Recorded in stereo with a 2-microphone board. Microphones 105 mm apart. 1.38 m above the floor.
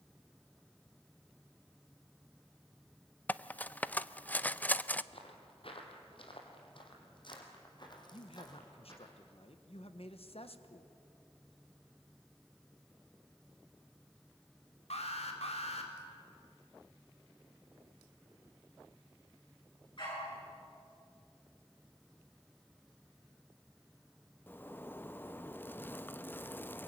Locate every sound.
3.3 s cutlery clinking: 15° left (ahead or behind), 0.5 m
5.1 s footsteps: 65° left (ahead or behind), 3 m; by 9.1 s 40° left (ahead or behind), 4.5 m
8.1 s a man speaking: 65° left (ahead or behind), 1.4 m
14.9 s an alarm: 90° left, 3.5 m
20.0 s a dog barking: 50° left (ahead or behind), 8 m
24.5 s a zipper: 20° left (ahead or behind), 0.7 m